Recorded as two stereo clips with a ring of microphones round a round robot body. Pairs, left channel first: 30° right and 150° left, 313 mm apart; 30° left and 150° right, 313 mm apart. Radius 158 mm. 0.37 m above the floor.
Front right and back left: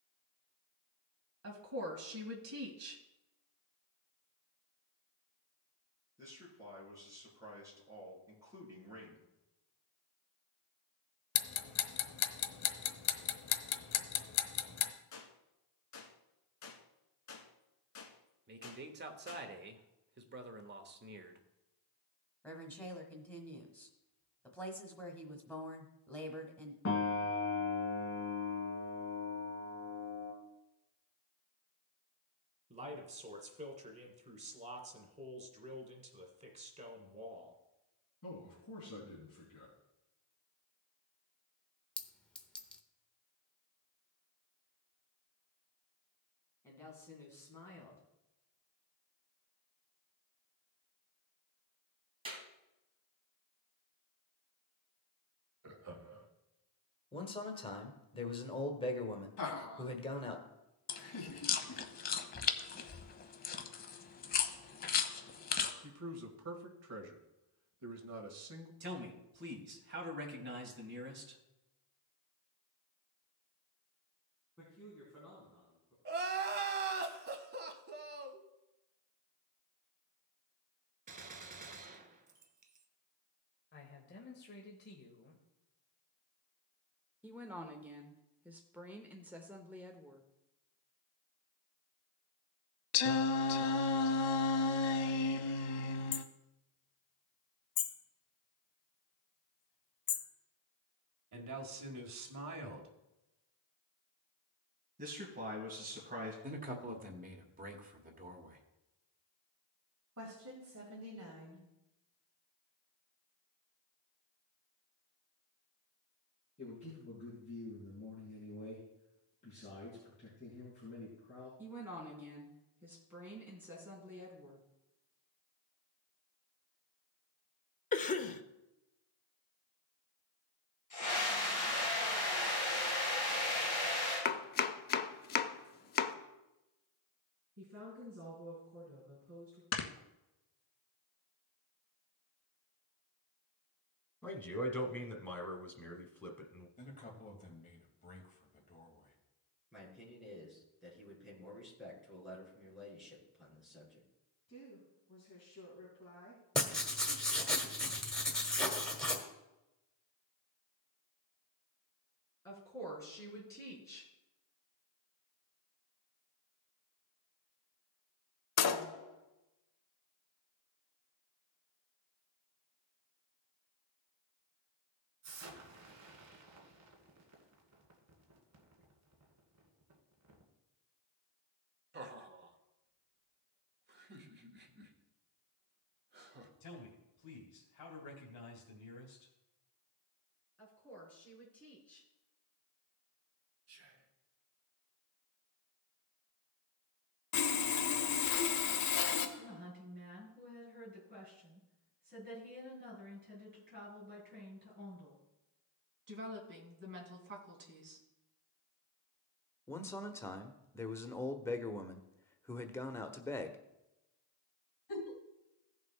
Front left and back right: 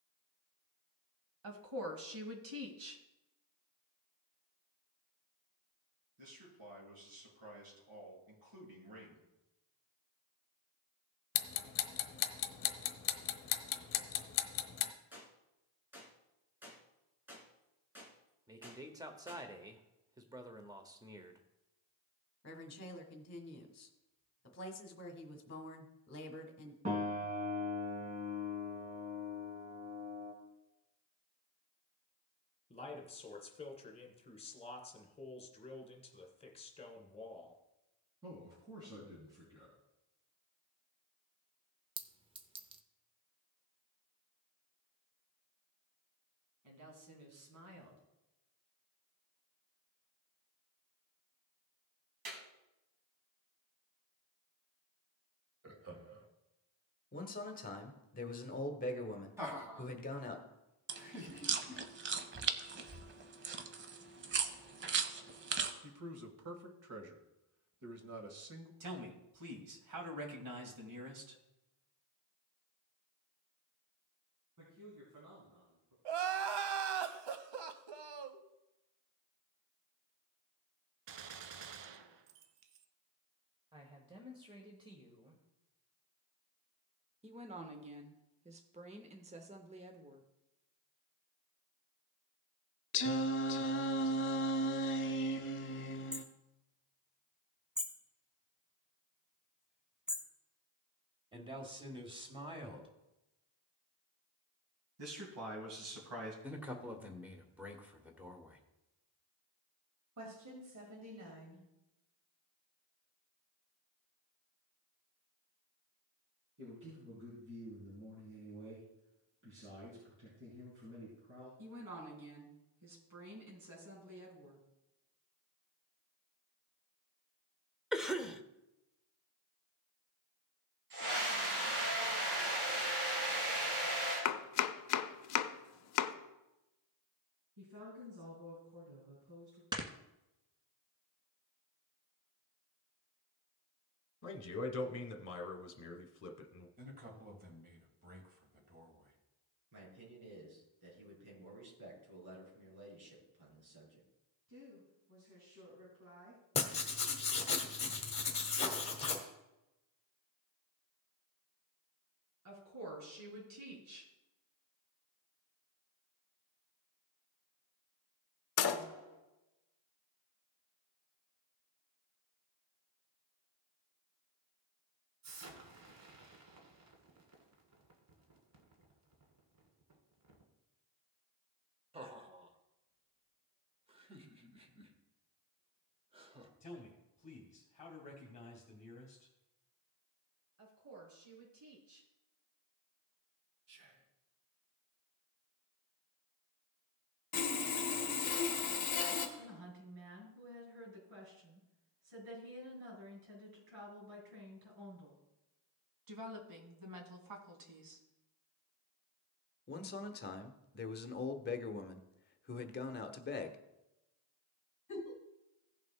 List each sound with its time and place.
1.4 s a woman speaking: 170° right, 1.9 m
6.2 s a man speaking: 130° right, 5.5 m
11.3 s ticking: 5° left, 0.9 m
15.1 s a gunshot: 65° right, 2 m
18.5 s a man speaking: 140° left, 1.1 m
22.4 s a woman speaking: 55° left, 1.3 m
26.9 s a piano: 80° right, 2.5 m
32.7 s a man speaking: 90° left, 1.7 m
38.2 s a man speaking: 70° right, 2.5 m
42.0 s a clink: 110° right, 0.7 m
46.6 s a woman speaking: 110° right, 3 m
52.2 s a clap: 135° right, 3 m
55.6 s laughter: 175° left, 1.9 m
57.1 s a man speaking: 20° left, 1.4 m
59.4 s laughter: 70° right, 2.5 m
60.9 s chewing: 95° right, 0.8 m
65.8 s a man speaking: straight behind, 1.8 m
68.8 s a man speaking: 155° right, 2.5 m
74.6 s a man speaking: 120° right, 3.5 m
76.0 s crying: 150° right, 0.9 m
81.1 s a gunshot: 145° right, 0.8 m
83.7 s a man speaking: 80° right, 1.2 m
87.2 s a woman speaking: 135° right, 0.9 m
92.9 s singing: 25° right, 0.9 m
96.1 s hammering: 60° right, 1.2 m
101.3 s a woman speaking: 140° left, 1.8 m
105.0 s a man speaking: 145° right, 2.5 m
106.4 s a man speaking: 130° left, 1.4 m
110.2 s a woman speaking: 175° right, 2.5 m
116.6 s a man speaking: 100° right, 4 m
121.6 s a woman speaking: 125° right, 4.5 m
127.9 s a cough: 65° right, 0.8 m
130.9 s a scream: 100° right, 6 m
134.2 s chopping: 20° left, 0.7 m
137.6 s a woman speaking: 160° right, 4 m
139.7 s snoring: 75° right, 1.2 m
144.2 s a man speaking: 55° left, 1.2 m
146.8 s a man speaking: 90° right, 2.5 m
149.7 s a man speaking: 120° right, 4.5 m
154.5 s a woman speaking: 100° right, 3.5 m
156.6 s writing: 55° left, 1.5 m
162.4 s a woman speaking: 110° right, 4.5 m
168.6 s a door slam: 5° right, 0.9 m
175.2 s an explosion: 175° right, 2.5 m
181.9 s laughter: 155° left, 1.3 m
186.6 s a man speaking: 35° right, 2 m
190.6 s a woman speaking: 115° right, 5 m
193.7 s whispering: 170° right, 2.5 m
197.3 s sawing: 30° right, 1.1 m
199.4 s a woman speaking: 145° right, 6.5 m
206.1 s a woman speaking: 155° right, 2.5 m
209.7 s a man speaking: 45° left, 0.9 m
214.9 s a giggle: 35° right, 3 m